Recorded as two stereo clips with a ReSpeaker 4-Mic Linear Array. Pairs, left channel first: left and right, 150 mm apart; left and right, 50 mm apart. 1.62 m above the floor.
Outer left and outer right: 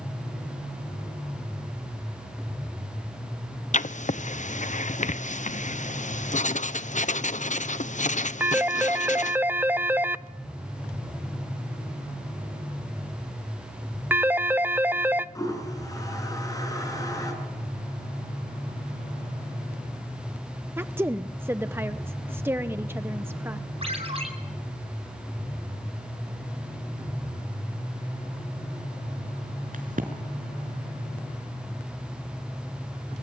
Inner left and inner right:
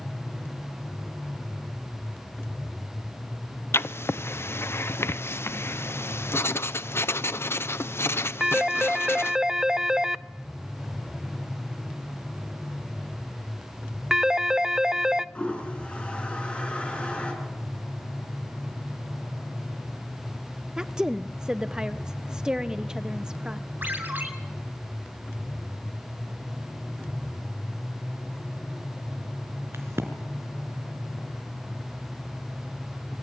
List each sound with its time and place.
3.7 s writing: 55° left (ahead or behind), 0.7 m
8.4 s a phone ringing: 15° right (ahead or behind), 0.6 m
15.3 s a toilet flushing: 25° left (ahead or behind), 6.5 m
20.8 s a woman speaking: 15° right (ahead or behind), 0.9 m
23.8 s a ringtone: 40° right (ahead or behind), 6 m
29.7 s a crack: 65° right (ahead or behind), 4.5 m